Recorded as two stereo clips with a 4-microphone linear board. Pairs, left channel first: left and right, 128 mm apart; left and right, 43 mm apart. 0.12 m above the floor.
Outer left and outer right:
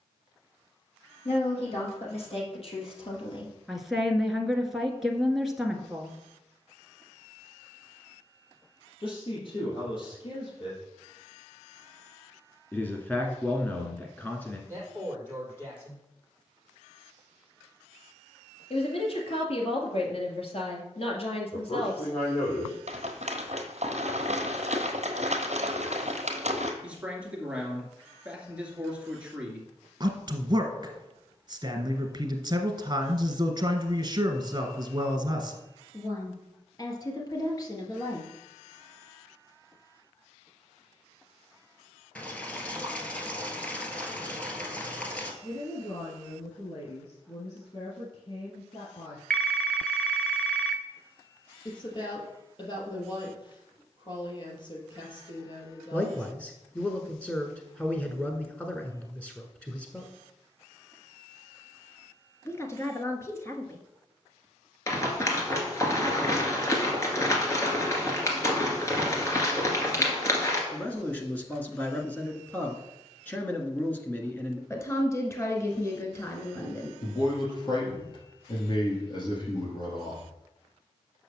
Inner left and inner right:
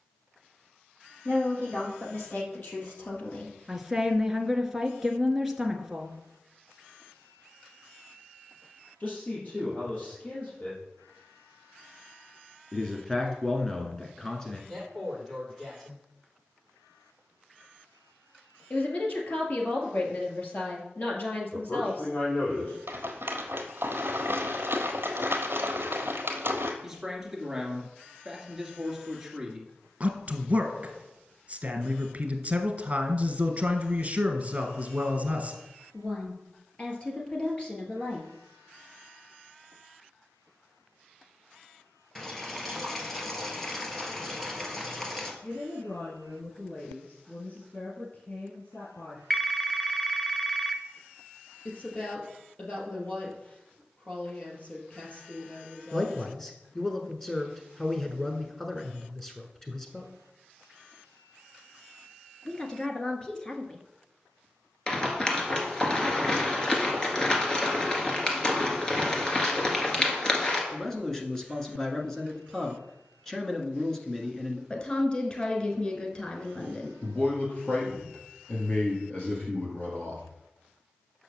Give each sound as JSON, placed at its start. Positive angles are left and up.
{"t": 1.2, "sound": "a woman speaking", "side_deg": 55, "distance_m": 5.0}
{"t": 3.7, "sound": "a woman speaking", "side_deg": -5, "distance_m": 1.3}
{"t": 9.0, "sound": "a man speaking", "side_deg": 45, "distance_m": 4.0}
{"t": 12.7, "sound": "a man speaking", "side_deg": 15, "distance_m": 1.2}
{"t": 14.7, "sound": "a man speaking", "side_deg": 20, "distance_m": 5.0}
{"t": 18.7, "sound": "a woman speaking", "side_deg": 55, "distance_m": 2.5}
{"t": 21.5, "sound": "a man speaking", "side_deg": 65, "distance_m": 4.5}
{"t": 22.9, "sound": "a rattle", "side_deg": -70, "distance_m": 1.4}
{"t": 26.8, "sound": "a man speaking", "side_deg": -10, "distance_m": 2.0}
{"t": 30.0, "sound": "a man speaking", "side_deg": -35, "distance_m": 1.4}
{"t": 35.9, "sound": "a woman speaking", "side_deg": 30, "distance_m": 2.5}
{"t": 42.1, "sound": "boiling", "side_deg": 10, "distance_m": 1.6}
{"t": 45.4, "sound": "a woman speaking", "side_deg": 45, "distance_m": 2.5}
{"t": 49.3, "sound": "a phone ringing", "side_deg": 10, "distance_m": 0.7}
{"t": 51.6, "sound": "a woman speaking", "side_deg": 40, "distance_m": 3.0}
{"t": 55.9, "sound": "a man speaking", "side_deg": 10, "distance_m": 1.0}
{"t": 62.5, "sound": "a woman speaking", "side_deg": 20, "distance_m": 1.4}
{"t": 64.9, "sound": "a rattle", "side_deg": 25, "distance_m": 2.0}
{"t": 70.7, "sound": "a man speaking", "side_deg": 15, "distance_m": 1.2}
{"t": 74.7, "sound": "a woman speaking", "side_deg": 25, "distance_m": 1.5}
{"t": 77.0, "sound": "a man speaking", "side_deg": 40, "distance_m": 2.5}